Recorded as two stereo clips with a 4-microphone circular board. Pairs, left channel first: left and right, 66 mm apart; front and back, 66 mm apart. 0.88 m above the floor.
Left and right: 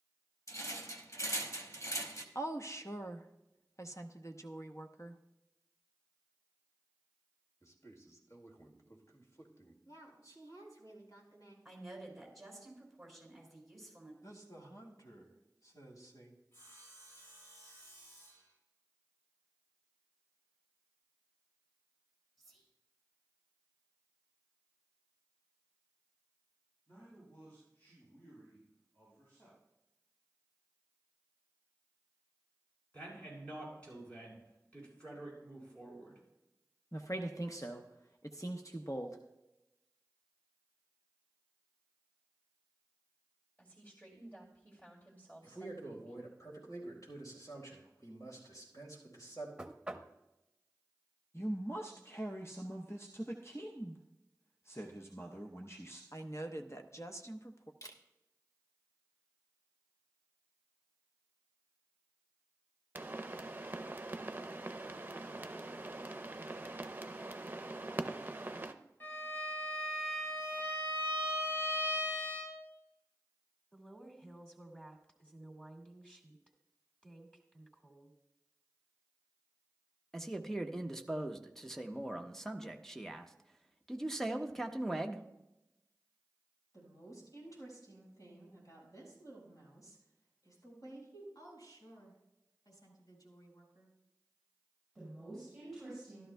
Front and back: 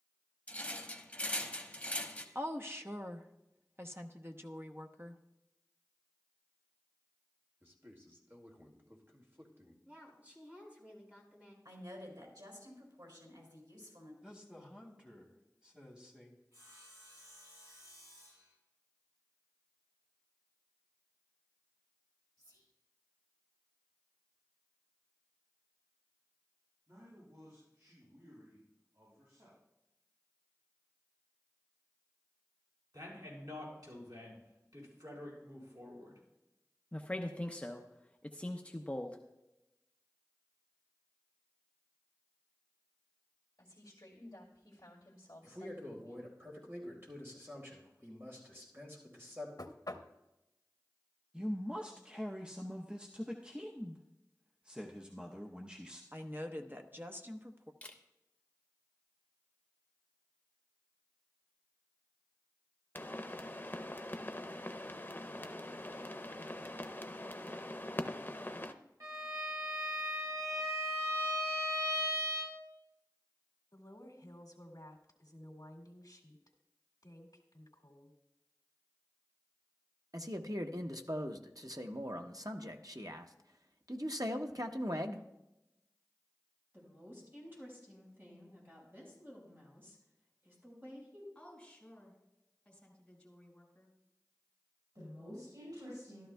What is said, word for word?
Oh, sure, assented the jewelry worker. His face is eloquent of conflicting. Now, she has really got the man. I noted that just in proportion as the usefulness... That's the hunter, says Saint... See? Neither was she weary of herself. Then and not till then did Frederick move forward. I'm afraid to think so. It seems too bold. As he straightened up, he found himself... If we are to avoid a perfectly gratuitous assumption, we must dispense with the sub... You must carry some of this to the king, said his mother when she... I noted that just in proportion... were wrapped as in a winding sheet, dank and cold. As he appeared indisposed to say more on the subject, she asked, "Did you sail with Captain Wegg?" The most interesting thing about this little mouse is the way he... Oh, sure, assented the jewelry worker. The most interesting...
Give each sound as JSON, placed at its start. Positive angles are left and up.
{"t": 0.5, "sound": "a rattle", "azimuth_deg": 65, "distance_m": 1.0}
{"t": 2.4, "sound": "a woman speaking", "azimuth_deg": 130, "distance_m": 0.8}
{"t": 7.6, "sound": "a man speaking", "azimuth_deg": 130, "distance_m": 1.9}
{"t": 9.8, "sound": "a woman speaking", "azimuth_deg": 110, "distance_m": 4.0}
{"t": 11.7, "sound": "a woman speaking", "azimuth_deg": 180, "distance_m": 4.0}
{"t": 14.2, "sound": "a man speaking", "azimuth_deg": 105, "distance_m": 2.5}
{"t": 16.5, "sound": "sawing", "azimuth_deg": 140, "distance_m": 6.0}
{"t": 22.4, "sound": "whispering", "azimuth_deg": -175, "distance_m": 4.5}
{"t": 26.9, "sound": "a man speaking", "azimuth_deg": 150, "distance_m": 6.0}
{"t": 32.9, "sound": "a man speaking", "azimuth_deg": 160, "distance_m": 6.0}
{"t": 36.9, "sound": "a man speaking", "azimuth_deg": 70, "distance_m": 0.7}
{"t": 43.6, "sound": "a woman speaking", "azimuth_deg": 25, "distance_m": 2.0}
{"t": 45.4, "sound": "a man speaking", "azimuth_deg": 125, "distance_m": 4.0}
{"t": 49.6, "sound": "knocking", "azimuth_deg": -10, "distance_m": 0.7}
{"t": 51.3, "sound": "a man speaking", "azimuth_deg": 110, "distance_m": 0.7}
{"t": 56.1, "sound": "a woman speaking", "azimuth_deg": 125, "distance_m": 0.8}
{"t": 57.8, "sound": "a camera shutter", "azimuth_deg": 65, "distance_m": 1.0}
{"t": 63.0, "sound": "a pop", "azimuth_deg": -40, "distance_m": 0.6}
{"t": 69.0, "sound": "a violin", "azimuth_deg": 145, "distance_m": 1.8}
{"t": 73.7, "sound": "a woman speaking", "azimuth_deg": 15, "distance_m": 2.0}
{"t": 80.1, "sound": "a man speaking", "azimuth_deg": 175, "distance_m": 0.8}
{"t": 86.7, "sound": "a woman speaking", "azimuth_deg": 120, "distance_m": 5.5}
{"t": 91.3, "sound": "a woman speaking", "azimuth_deg": 75, "distance_m": 4.0}
{"t": 95.0, "sound": "a woman speaking", "azimuth_deg": 180, "distance_m": 6.0}